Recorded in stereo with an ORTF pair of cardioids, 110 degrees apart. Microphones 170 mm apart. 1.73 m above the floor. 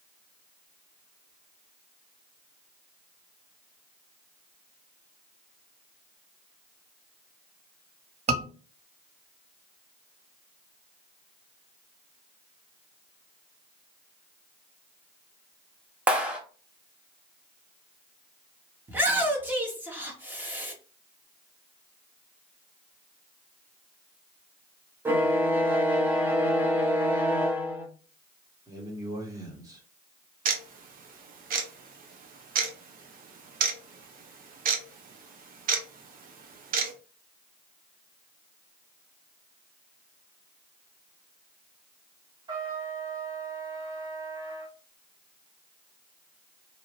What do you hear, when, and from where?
8.3 s a scream: 40° right, 1.8 m
16.1 s a clap: 5° right, 1.2 m
18.9 s a shout: 10° right, 1.1 m
25.1 s a violin: 10° right, 1.0 m
28.7 s a man speaking: 20° right, 1.4 m
30.4 s ticking: 55° right, 0.8 m
42.5 s a trumpet: 25° right, 1.1 m